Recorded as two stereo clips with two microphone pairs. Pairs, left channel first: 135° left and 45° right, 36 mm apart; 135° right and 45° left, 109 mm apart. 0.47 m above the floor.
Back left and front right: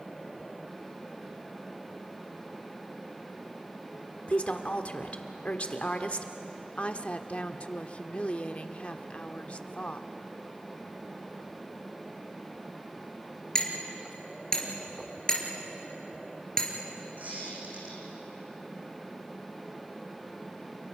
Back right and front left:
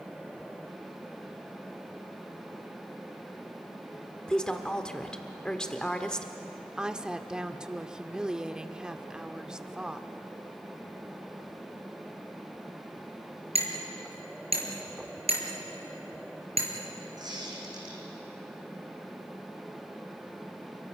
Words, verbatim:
Please don't alter it, urged the artist. I sat down to a humiliating half-hour's thought.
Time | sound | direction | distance
4.3 | a woman speaking | 145° left | 1.5 m
6.8 | a woman speaking | 120° left | 0.9 m
13.6 | hammering | 60° left | 4 m
17.2 | a squeak | 5° right | 4.5 m